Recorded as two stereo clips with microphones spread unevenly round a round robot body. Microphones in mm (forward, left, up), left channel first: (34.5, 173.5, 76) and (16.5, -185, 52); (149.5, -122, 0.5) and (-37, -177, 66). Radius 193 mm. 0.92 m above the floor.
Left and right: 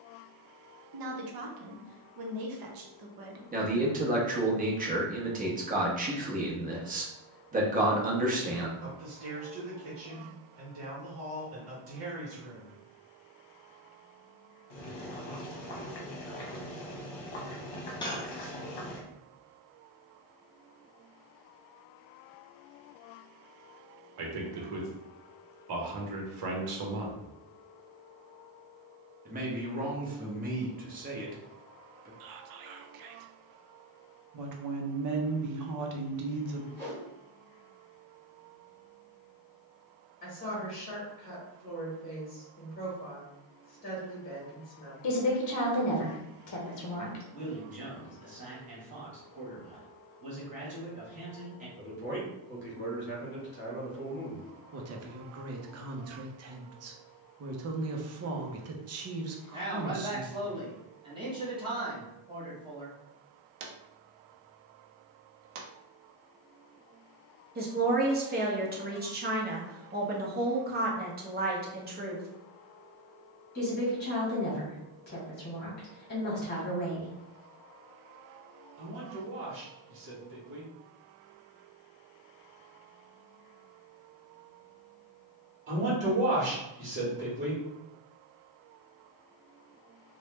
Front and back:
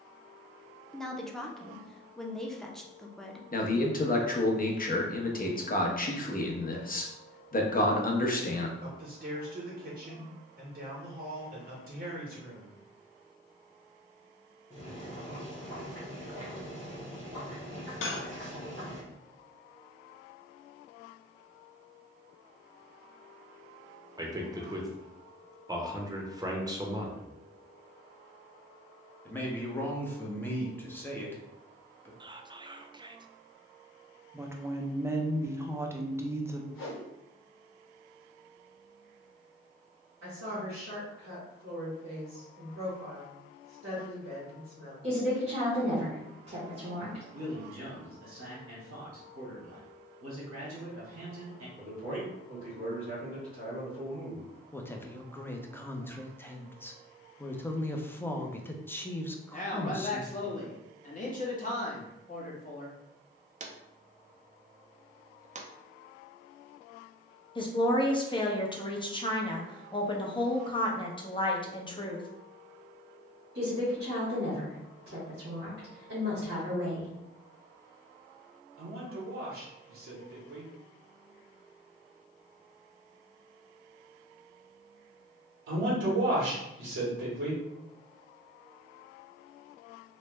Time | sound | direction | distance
0.9 | a woman speaking | 65° right | 0.9 m
3.5 | a man speaking | 25° right | 0.9 m
8.8 | a man speaking | 125° right | 1.1 m
14.7 | boiling | 105° left | 0.8 m
18.0 | cutlery clinking | 10° left | 0.6 m
24.2 | a man speaking | 85° right | 0.9 m
29.2 | a man speaking | 40° right | 1.0 m
32.2 | whispering | 80° right | 0.5 m
34.3 | a woman speaking | 70° right | 0.7 m
36.7 | a whoosh | 5° left | 0.9 m
40.2 | a woman speaking | 155° left | 1.4 m
45.0 | a woman speaking | 120° left | 0.8 m
47.3 | a man speaking | 160° right | 1.7 m
51.8 | a man speaking | 150° left | 1.5 m
54.7 | a woman speaking | 50° right | 0.7 m
59.5 | a man speaking | 20° right | 1.4 m
63.6 | a drawer | 115° right | 0.6 m
67.5 | a woman speaking | 35° right | 0.9 m
73.5 | a woman speaking | 150° left | 1.6 m
78.8 | a man speaking | 145° right | 1.0 m
85.7 | a man speaking | 160° right | 1.4 m